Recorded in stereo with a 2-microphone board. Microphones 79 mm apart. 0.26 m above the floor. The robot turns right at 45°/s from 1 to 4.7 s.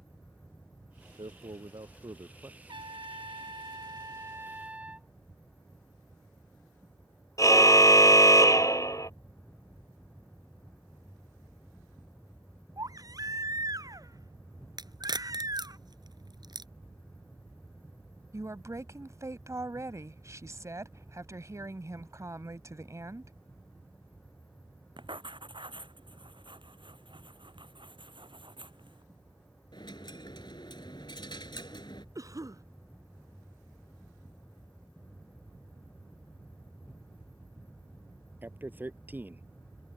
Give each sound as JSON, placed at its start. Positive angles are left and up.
{"t": 1.2, "sound": "a man speaking", "azimuth_deg": -95}
{"t": 2.7, "sound": "a trumpet", "azimuth_deg": -105}
{"t": 7.4, "sound": "a car horn", "side_deg": 45}
{"t": 12.8, "sound": "a baby crying", "side_deg": -50}
{"t": 14.8, "sound": "a crack", "side_deg": -60}
{"t": 18.3, "sound": "a woman speaking", "side_deg": -40}
{"t": 25.0, "sound": "writing", "side_deg": -85}
{"t": 29.7, "sound": "a dropped coin", "side_deg": 70}
{"t": 32.1, "sound": "a cough", "side_deg": -45}
{"t": 38.4, "sound": "a man speaking", "side_deg": -25}